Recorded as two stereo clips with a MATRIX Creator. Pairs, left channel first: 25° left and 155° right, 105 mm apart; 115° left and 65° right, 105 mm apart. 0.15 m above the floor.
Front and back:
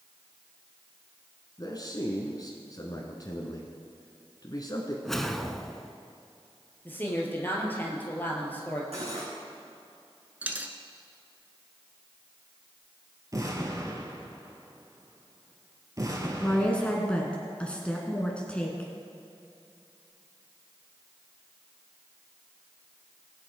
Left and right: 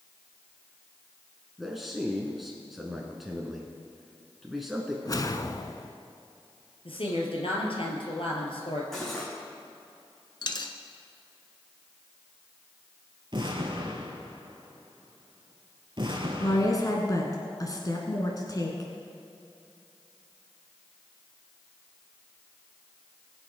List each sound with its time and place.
1.6 s a man speaking: 20° left, 1.3 m
5.0 s a whoosh: 105° left, 0.7 m
6.8 s a woman speaking: 90° left, 3 m
8.9 s cutlery clinking: 160° right, 5.5 m
10.4 s a dropped coin: 135° left, 1.0 m
13.3 s an explosion: 105° right, 2.0 m
16.4 s a woman speaking: 95° left, 1.6 m